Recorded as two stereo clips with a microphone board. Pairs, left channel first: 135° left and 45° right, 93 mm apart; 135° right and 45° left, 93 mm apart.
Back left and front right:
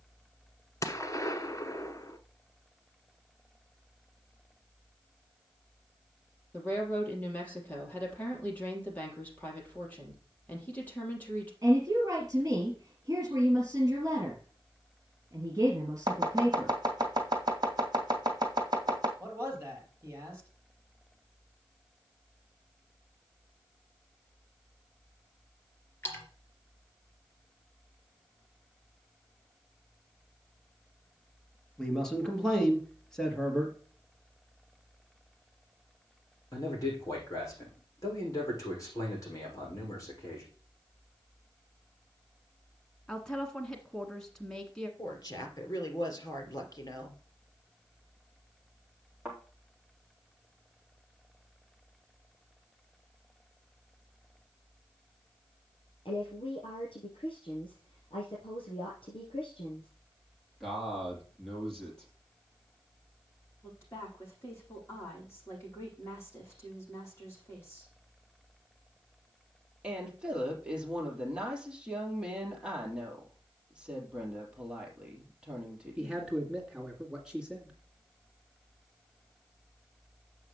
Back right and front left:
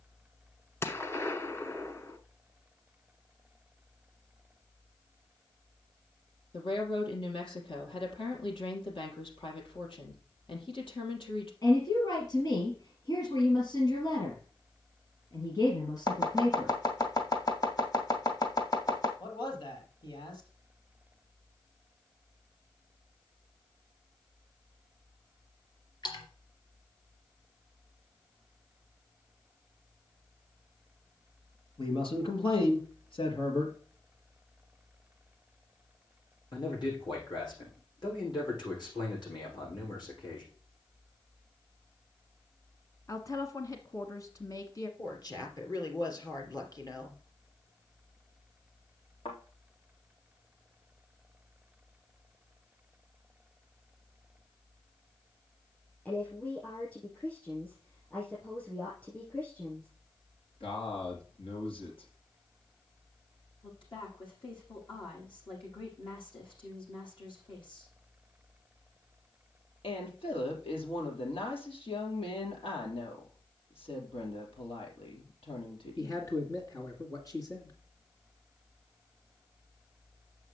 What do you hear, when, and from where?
0.8 s a gunshot: 170° left, 1.0 m
6.5 s a woman speaking: 155° right, 3.5 m
11.6 s a woman speaking: 95° right, 3 m
16.1 s chopping: 90° right, 2 m
19.2 s a man speaking: 110° right, 5 m
26.0 s a splash: 165° right, 3 m
31.8 s a man speaking: 140° right, 3 m
36.5 s a man speaking: 170° right, 7 m
43.1 s a woman speaking: 145° right, 1.4 m
45.0 s a woman speaking: straight behind, 3 m
49.2 s a thud: 125° right, 4 m
56.0 s a woman speaking: 155° left, 5 m
60.6 s a man speaking: 140° right, 5.5 m
63.6 s a woman speaking: 165° right, 7 m
69.8 s a woman speaking: 125° right, 4 m
76.0 s a man speaking: 120° right, 2 m